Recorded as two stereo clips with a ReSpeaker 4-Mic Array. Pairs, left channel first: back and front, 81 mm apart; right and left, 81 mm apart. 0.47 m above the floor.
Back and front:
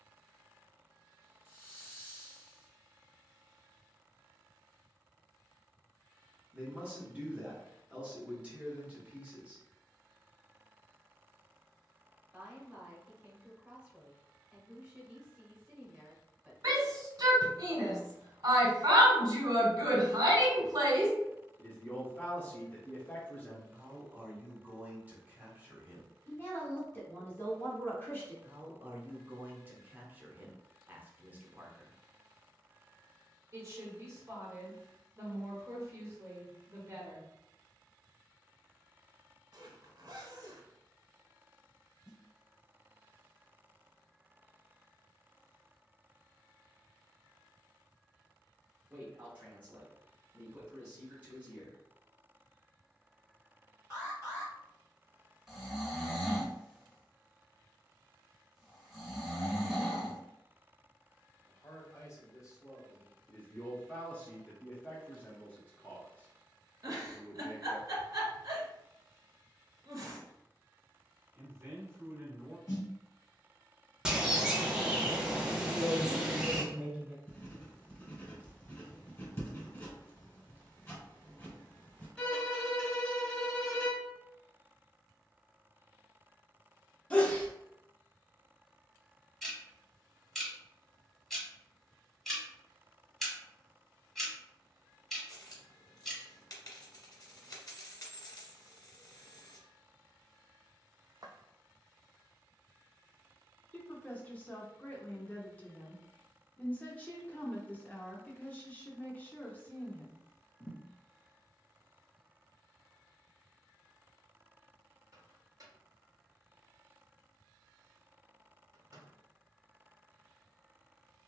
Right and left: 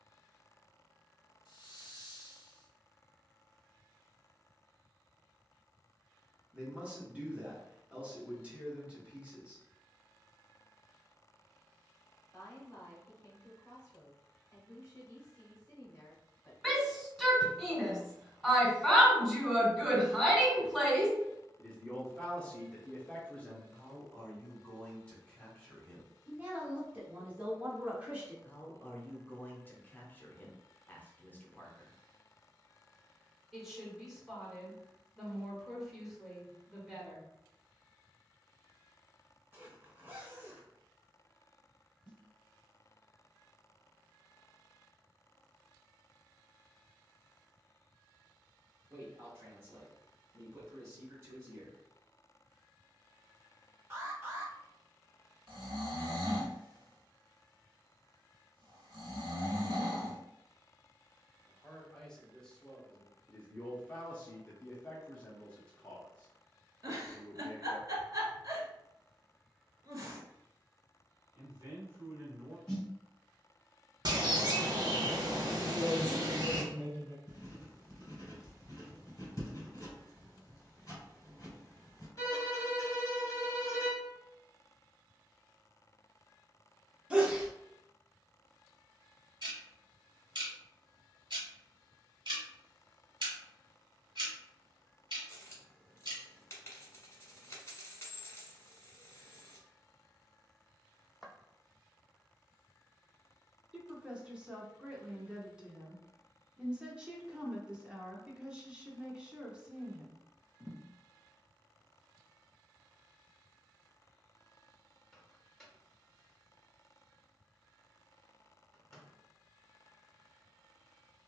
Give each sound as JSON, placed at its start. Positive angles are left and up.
{"t": 1.4, "sound": "a hiss", "azimuth_deg": -115, "distance_m": 0.9}
{"t": 6.5, "sound": "a man speaking", "azimuth_deg": 45, "distance_m": 1.2}
{"t": 12.3, "sound": "a woman speaking", "azimuth_deg": -65, "distance_m": 1.0}
{"t": 16.6, "sound": "a shout", "azimuth_deg": 5, "distance_m": 1.6}
{"t": 21.6, "sound": "a man speaking", "azimuth_deg": -145, "distance_m": 0.7}
{"t": 23.7, "sound": "a man speaking", "azimuth_deg": -35, "distance_m": 1.2}
{"t": 26.3, "sound": "a woman speaking", "azimuth_deg": 145, "distance_m": 1.1}
{"t": 28.4, "sound": "a man speaking", "azimuth_deg": -45, "distance_m": 0.8}
{"t": 33.5, "sound": "a woman speaking", "azimuth_deg": 5, "distance_m": 1.3}
{"t": 39.5, "sound": "a zipper", "azimuth_deg": 25, "distance_m": 0.7}
{"t": 42.0, "sound": "a snare drum", "azimuth_deg": -80, "distance_m": 0.7}
{"t": 48.9, "sound": "a man speaking", "azimuth_deg": 55, "distance_m": 1.1}
{"t": 53.9, "sound": "an alarm", "azimuth_deg": 145, "distance_m": 1.6}
{"t": 55.5, "sound": "snoring", "azimuth_deg": 80, "distance_m": 1.0}
{"t": 61.5, "sound": "a man speaking", "azimuth_deg": -165, "distance_m": 0.9}
{"t": 63.3, "sound": "a man speaking", "azimuth_deg": -130, "distance_m": 0.7}
{"t": 66.8, "sound": "a giggle", "azimuth_deg": 45, "distance_m": 1.2}
{"t": 71.3, "sound": "a man speaking", "azimuth_deg": 40, "distance_m": 1.3}
{"t": 72.7, "sound": "a snare drum", "azimuth_deg": -175, "distance_m": 1.6}
{"t": 74.0, "sound": "a bird", "azimuth_deg": 80, "distance_m": 0.8}
{"t": 75.6, "sound": "a man speaking", "azimuth_deg": -70, "distance_m": 1.2}
{"t": 77.3, "sound": "writing", "azimuth_deg": -125, "distance_m": 1.9}
{"t": 82.2, "sound": "a violin", "azimuth_deg": -110, "distance_m": 1.1}
{"t": 87.1, "sound": "a sneeze", "azimuth_deg": 135, "distance_m": 0.7}
{"t": 89.4, "sound": "ticking", "azimuth_deg": 95, "distance_m": 1.2}
{"t": 95.3, "sound": "a dropped coin", "azimuth_deg": -145, "distance_m": 1.2}
{"t": 101.2, "sound": "footsteps", "azimuth_deg": 0, "distance_m": 0.7}
{"t": 103.7, "sound": "a woman speaking", "azimuth_deg": 145, "distance_m": 0.7}
{"t": 110.6, "sound": "a thud", "azimuth_deg": 160, "distance_m": 1.0}
{"t": 115.1, "sound": "a microwave", "azimuth_deg": -10, "distance_m": 0.9}